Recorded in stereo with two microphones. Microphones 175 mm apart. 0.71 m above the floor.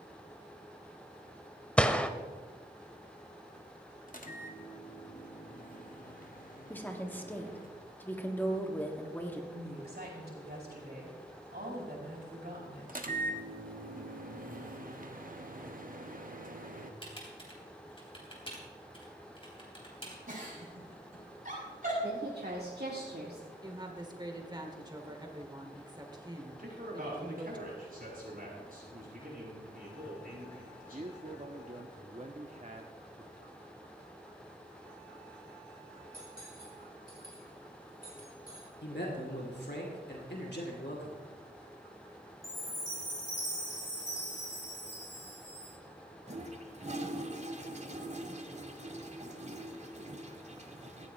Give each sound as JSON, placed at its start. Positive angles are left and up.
{"t": 1.8, "sound": "a gunshot", "side_deg": 5, "distance_m": 0.8}
{"t": 4.1, "sound": "a microwave", "side_deg": 50, "distance_m": 1.4}
{"t": 6.7, "sound": "a woman speaking", "side_deg": 10, "distance_m": 1.5}
{"t": 9.5, "sound": "a woman speaking", "side_deg": -60, "distance_m": 4.5}
{"t": 12.9, "sound": "a microwave", "side_deg": -50, "distance_m": 1.2}
{"t": 17.0, "sound": "typing on a keyboard", "side_deg": 30, "distance_m": 3.5}
{"t": 20.3, "sound": "a giggle", "side_deg": -50, "distance_m": 7.0}
{"t": 22.0, "sound": "a woman speaking", "side_deg": -60, "distance_m": 2.0}
{"t": 23.6, "sound": "a woman speaking", "side_deg": -25, "distance_m": 1.9}
{"t": 26.6, "sound": "a man speaking", "side_deg": -50, "distance_m": 6.5}
{"t": 30.9, "sound": "a man speaking", "side_deg": -40, "distance_m": 0.9}
{"t": 36.1, "sound": "cutlery clinking", "side_deg": 50, "distance_m": 5.0}
{"t": 38.8, "sound": "a man speaking", "side_deg": 70, "distance_m": 2.5}
{"t": 42.4, "sound": "a chime", "side_deg": 80, "distance_m": 6.0}
{"t": 46.3, "sound": "a toilet flushing", "side_deg": -40, "distance_m": 1.2}